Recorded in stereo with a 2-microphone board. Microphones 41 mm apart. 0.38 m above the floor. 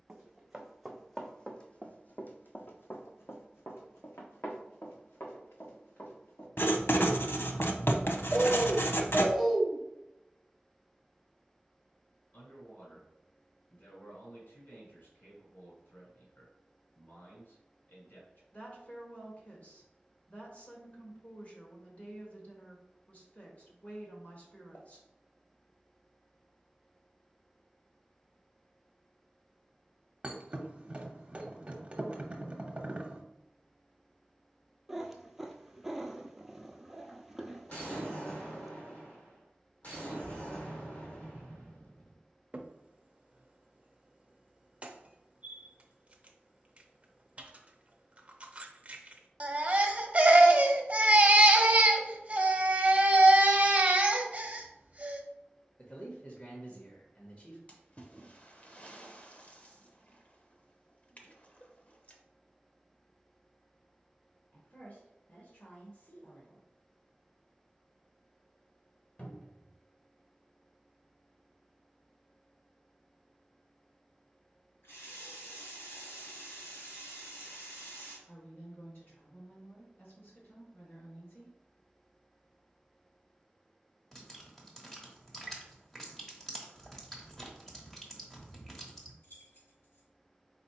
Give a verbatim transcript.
Underwater, there were only two dangers capable of threatening her: mines and death. That farewell kiss, that sudden composure when the day of the dinner was fixed, weighed on my spirits. The Caliph, his Grand Vizier, and the chief... At first, let us try and see a little. Are we then going to travel, my lord? asked Mousqueton, rather uneasy.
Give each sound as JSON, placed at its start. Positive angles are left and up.
{"t": 0.1, "sound": "running footsteps", "side_deg": -10, "distance_m": 1.4}
{"t": 6.6, "sound": "writing", "side_deg": 65, "distance_m": 0.6}
{"t": 8.3, "sound": "a bird", "side_deg": 0, "distance_m": 0.7}
{"t": 12.3, "sound": "a man speaking", "side_deg": 55, "distance_m": 2.5}
{"t": 18.5, "sound": "a woman speaking", "side_deg": 35, "distance_m": 1.4}
{"t": 24.7, "sound": "a pop", "side_deg": 50, "distance_m": 1.3}
{"t": 30.2, "sound": "a thud", "side_deg": -30, "distance_m": 0.7}
{"t": 34.9, "sound": "a cat meowing", "side_deg": -5, "distance_m": 0.8}
{"t": 37.7, "sound": "an explosion", "side_deg": 40, "distance_m": 2.0}
{"t": 42.5, "sound": "a crack", "side_deg": -30, "distance_m": 0.6}
{"t": 49.4, "sound": "a baby crying", "side_deg": -35, "distance_m": 0.7}
{"t": 55.8, "sound": "a man speaking", "side_deg": 30, "distance_m": 0.9}
{"t": 57.7, "sound": "a splash", "side_deg": 35, "distance_m": 0.7}
{"t": 64.5, "sound": "a woman speaking", "side_deg": 40, "distance_m": 1.1}
{"t": 69.2, "sound": "a cupboard door", "side_deg": 30, "distance_m": 1.4}
{"t": 74.8, "sound": "a running tap", "side_deg": 70, "distance_m": 2.0}
{"t": 78.3, "sound": "a woman speaking", "side_deg": 55, "distance_m": 1.7}
{"t": 84.1, "sound": "dripping", "side_deg": 10, "distance_m": 1.2}
{"t": 89.2, "sound": "keys jangling", "side_deg": 65, "distance_m": 2.0}